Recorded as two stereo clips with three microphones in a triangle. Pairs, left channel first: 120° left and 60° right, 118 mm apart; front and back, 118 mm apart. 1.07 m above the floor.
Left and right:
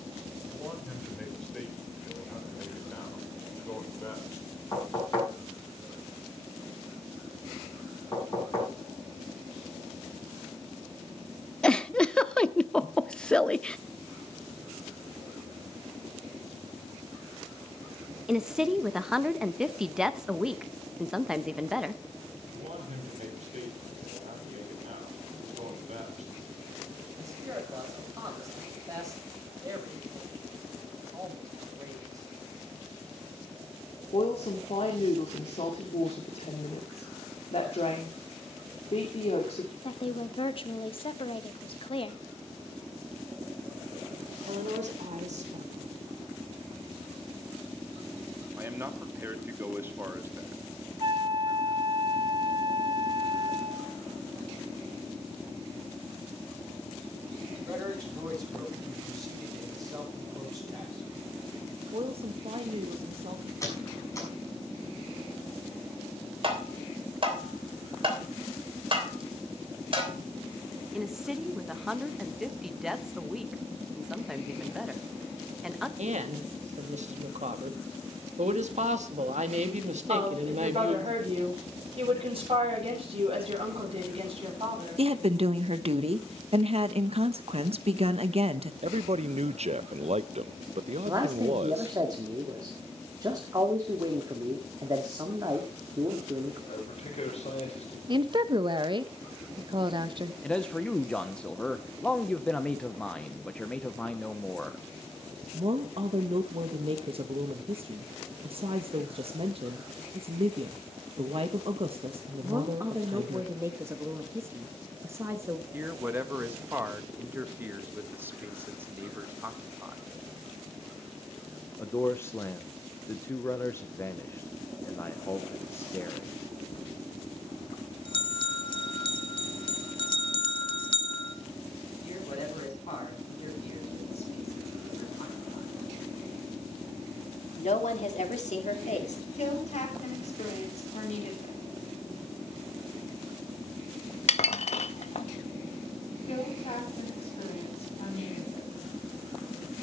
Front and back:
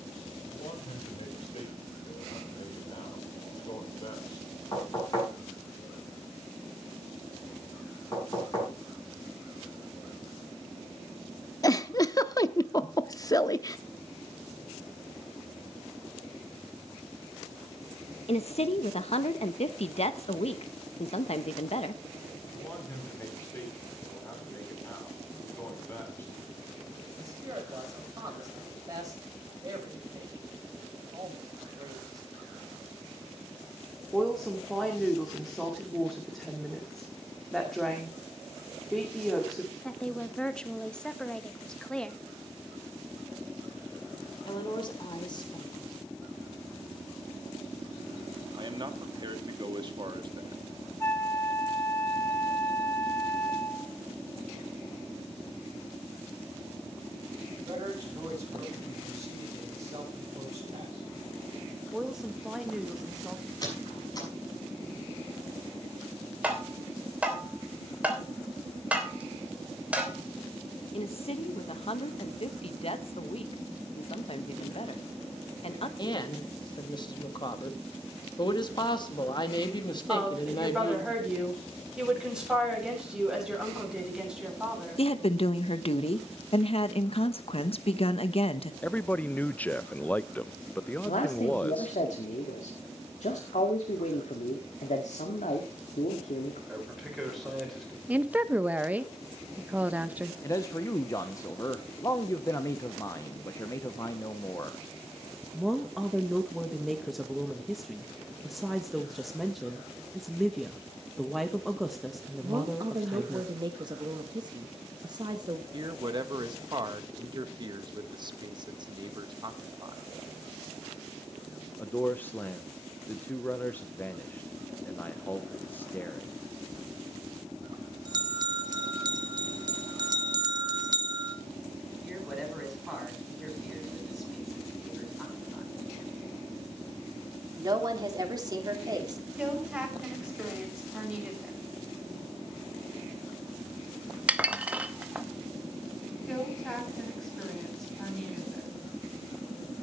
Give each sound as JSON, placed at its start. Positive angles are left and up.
{"t": 0.5, "sound": "a man speaking", "azimuth_deg": 30, "distance_m": 5.0}
{"t": 4.7, "sound": "knocking", "azimuth_deg": 60, "distance_m": 8.5}
{"t": 11.6, "sound": "a giggle", "azimuth_deg": 40, "distance_m": 0.7}
{"t": 18.3, "sound": "a woman speaking", "azimuth_deg": 25, "distance_m": 0.9}
{"t": 22.5, "sound": "a man speaking", "azimuth_deg": -70, "distance_m": 7.0}
{"t": 27.2, "sound": "a man speaking", "azimuth_deg": -120, "distance_m": 6.0}
{"t": 34.1, "sound": "a woman speaking", "azimuth_deg": 90, "distance_m": 2.0}
{"t": 39.8, "sound": "a woman speaking", "azimuth_deg": 80, "distance_m": 1.4}
{"t": 44.5, "sound": "a woman speaking", "azimuth_deg": -50, "distance_m": 3.0}
{"t": 48.6, "sound": "a man speaking", "azimuth_deg": -130, "distance_m": 1.8}
{"t": 51.0, "sound": "a flute", "azimuth_deg": -60, "distance_m": 1.1}
{"t": 57.6, "sound": "a man speaking", "azimuth_deg": -120, "distance_m": 6.5}
{"t": 61.9, "sound": "a woman speaking", "azimuth_deg": -95, "distance_m": 1.1}
{"t": 63.6, "sound": "a squeak", "azimuth_deg": 55, "distance_m": 6.0}
{"t": 66.4, "sound": "tapping", "azimuth_deg": -100, "distance_m": 3.0}
{"t": 70.9, "sound": "a woman speaking", "azimuth_deg": 25, "distance_m": 1.4}
{"t": 76.0, "sound": "a woman speaking", "azimuth_deg": -50, "distance_m": 1.7}
{"t": 80.1, "sound": "a woman speaking", "azimuth_deg": -95, "distance_m": 7.5}
{"t": 85.0, "sound": "a woman speaking", "azimuth_deg": -30, "distance_m": 1.1}
{"t": 88.8, "sound": "a man speaking", "azimuth_deg": -80, "distance_m": 0.5}
{"t": 91.0, "sound": "a man speaking", "azimuth_deg": -5, "distance_m": 2.0}
{"t": 96.7, "sound": "a man speaking", "azimuth_deg": 90, "distance_m": 5.5}
{"t": 98.1, "sound": "a woman speaking", "azimuth_deg": -105, "distance_m": 1.0}
{"t": 100.4, "sound": "a man speaking", "azimuth_deg": 45, "distance_m": 0.9}
{"t": 105.5, "sound": "a woman speaking", "azimuth_deg": -90, "distance_m": 1.3}
{"t": 112.4, "sound": "a woman speaking", "azimuth_deg": -125, "distance_m": 1.3}
{"t": 115.7, "sound": "a man speaking", "azimuth_deg": -130, "distance_m": 1.4}
{"t": 121.8, "sound": "a man speaking", "azimuth_deg": 65, "distance_m": 0.8}
{"t": 126.7, "sound": "a bell", "azimuth_deg": 140, "distance_m": 1.2}
{"t": 132.0, "sound": "a man speaking", "azimuth_deg": 90, "distance_m": 8.0}
{"t": 137.6, "sound": "a woman speaking", "azimuth_deg": 125, "distance_m": 2.5}
{"t": 139.4, "sound": "a woman speaking", "azimuth_deg": 95, "distance_m": 6.0}
{"t": 144.3, "sound": "dishes clattering", "azimuth_deg": 105, "distance_m": 0.7}
{"t": 146.2, "sound": "a woman speaking", "azimuth_deg": 85, "distance_m": 6.0}